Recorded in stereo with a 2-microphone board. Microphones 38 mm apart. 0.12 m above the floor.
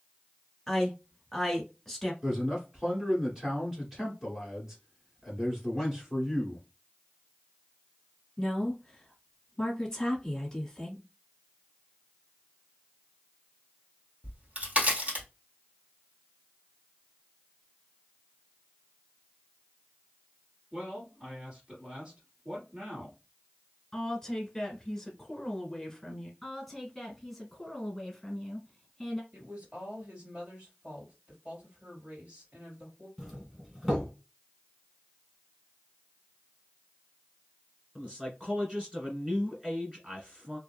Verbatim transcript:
I I stepped. There's enough plunder in the town to tempt the lads, and there's the wench for you. No, Margaret's happy, I do think. Well, I asked at last, what now? I'll take that piece of coral away from you. I'll take that piece of coral away from you, and... It was all his mother's fault, the fault of her race, and of the whole... From the psychologist of a new age, I find...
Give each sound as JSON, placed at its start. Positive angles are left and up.
{"t": 0.7, "sound": "a man speaking", "side_deg": 10, "distance_m": 1.2}
{"t": 2.2, "sound": "a man speaking", "side_deg": -10, "distance_m": 1.6}
{"t": 8.4, "sound": "a woman speaking", "side_deg": 15, "distance_m": 1.4}
{"t": 14.2, "sound": "a crack", "side_deg": -40, "distance_m": 2.0}
{"t": 20.7, "sound": "a man speaking", "side_deg": -30, "distance_m": 1.9}
{"t": 23.9, "sound": "a woman speaking", "side_deg": 20, "distance_m": 1.2}
{"t": 26.4, "sound": "a woman speaking", "side_deg": 5, "distance_m": 1.7}
{"t": 29.3, "sound": "a woman speaking", "side_deg": -35, "distance_m": 2.5}
{"t": 33.2, "sound": "a doorbell", "side_deg": -10, "distance_m": 1.7}
{"t": 38.0, "sound": "a man speaking", "side_deg": -20, "distance_m": 1.7}